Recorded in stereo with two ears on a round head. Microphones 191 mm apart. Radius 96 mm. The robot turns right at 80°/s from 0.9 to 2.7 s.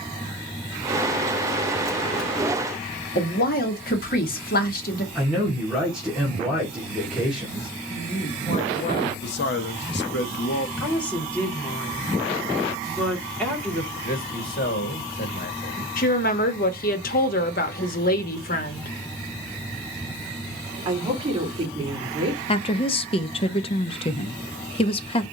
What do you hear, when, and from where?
3.1 s a woman speaking: 45° left (ahead or behind), 1.3 m
5.2 s a man speaking: 5° right (ahead or behind), 1.6 m
7.9 s a woman speaking: 30° left (ahead or behind), 1.0 m
9.2 s a man speaking: 55° left (ahead or behind), 0.8 m
10.8 s a woman speaking: 5° left (ahead or behind), 1.9 m
14.0 s a man speaking: 45° left (ahead or behind), 1.3 m
16.0 s a woman speaking: 45° left (ahead or behind), 0.8 m
20.9 s a woman speaking: 25° right (ahead or behind), 1.9 m
22.5 s a woman speaking: 25° left (ahead or behind), 0.5 m